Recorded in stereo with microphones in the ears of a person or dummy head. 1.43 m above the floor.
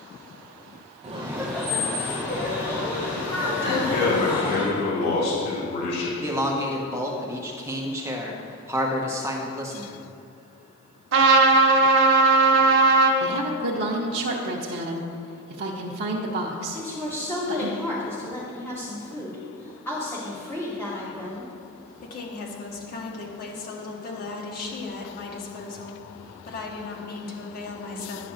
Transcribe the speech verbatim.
The elongated bulk of each cane chair harbored a silent listener. They have a good line in shortbreads, madam. If I can find the box. Since you are so good at heart as to let me have some food, I'll set you free, that I will. The king has most kindly placed a little villa at Ischia at my disposal, but I do not mean to avail myself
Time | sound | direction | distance
1.0 | laughter | 30° right (ahead or behind) | 0.5 m
3.6 | a man speaking | 60° left (ahead or behind) | 2 m
6.2 | a man speaking | 10° right (ahead or behind) | 0.7 m
11.1 | a trumpet | 70° right (ahead or behind) | 0.8 m
13.2 | a woman speaking | 65° right (ahead or behind) | 0.7 m
16.7 | a woman speaking | 15° left (ahead or behind) | 2.5 m
22.0 | a woman speaking | 50° left (ahead or behind) | 1.3 m